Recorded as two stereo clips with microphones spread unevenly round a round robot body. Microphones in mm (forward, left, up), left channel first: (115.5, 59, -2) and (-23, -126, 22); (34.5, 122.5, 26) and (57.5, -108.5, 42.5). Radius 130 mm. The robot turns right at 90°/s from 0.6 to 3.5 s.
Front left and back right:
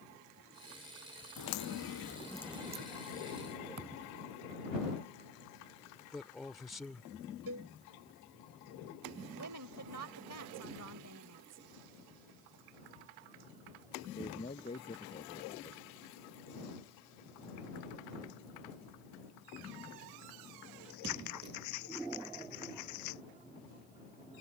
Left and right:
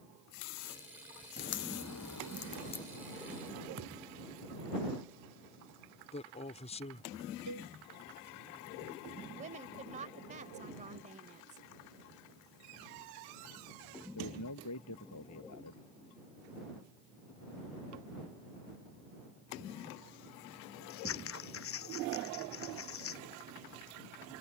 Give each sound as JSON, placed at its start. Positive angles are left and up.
{"t": 1.4, "sound": "a crack", "azimuth_deg": 40}
{"t": 3.8, "sound": "a thud", "azimuth_deg": -130}
{"t": 6.1, "sound": "a man speaking", "azimuth_deg": 135}
{"t": 7.5, "sound": "a cowbell", "azimuth_deg": -100}
{"t": 9.4, "sound": "a woman speaking", "azimuth_deg": -145}
{"t": 14.2, "sound": "a man speaking", "azimuth_deg": 125}
{"t": 20.9, "sound": "scissors", "azimuth_deg": 65}